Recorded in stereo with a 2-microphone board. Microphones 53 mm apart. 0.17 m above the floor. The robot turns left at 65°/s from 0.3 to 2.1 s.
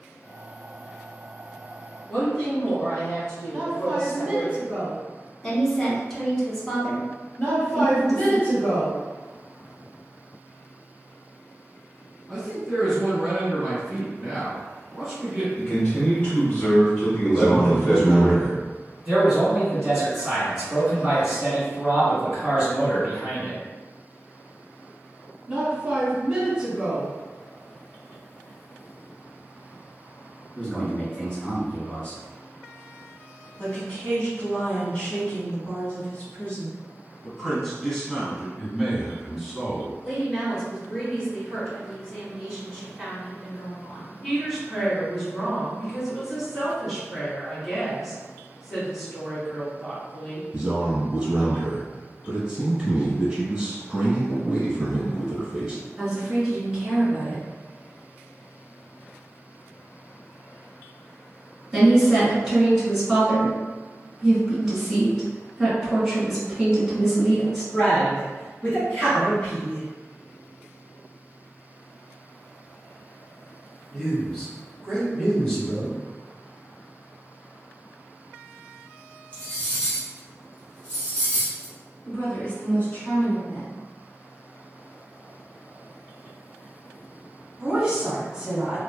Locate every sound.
2.1 s a woman speaking: 15° left (ahead or behind), 1.3 m
3.5 s a woman speaking: 25° right (ahead or behind), 1.0 m
5.4 s a woman speaking: 10° left (ahead or behind), 1.2 m
7.4 s a woman speaking: 35° left (ahead or behind), 2.0 m
12.3 s a man speaking: centre (ahead or behind), 1.9 m
15.6 s a man speaking: 20° left (ahead or behind), 1.2 m
17.3 s a man speaking: centre (ahead or behind), 2.0 m
19.1 s a man speaking: 5° left (ahead or behind), 1.9 m
25.5 s a woman speaking: 15° right (ahead or behind), 1.3 m
30.6 s a man speaking: 25° left (ahead or behind), 1.4 m
33.6 s a woman speaking: 25° left (ahead or behind), 1.2 m
37.2 s a man speaking: 5° left (ahead or behind), 1.1 m
38.6 s a man speaking: centre (ahead or behind), 1.3 m
40.0 s a woman speaking: 5° left (ahead or behind), 1.7 m
44.2 s a woman speaking: centre (ahead or behind), 1.2 m
50.5 s a man speaking: 15° right (ahead or behind), 1.2 m
56.0 s a woman speaking: 10° right (ahead or behind), 1.9 m
61.7 s a woman speaking: centre (ahead or behind), 1.5 m
67.7 s a man speaking: 25° left (ahead or behind), 1.1 m
73.9 s a man speaking: 10° left (ahead or behind), 1.4 m
79.3 s cutlery clinking: 30° left (ahead or behind), 1.1 m
82.0 s a woman speaking: 35° left (ahead or behind), 1.5 m
87.6 s a woman speaking: 20° right (ahead or behind), 1.1 m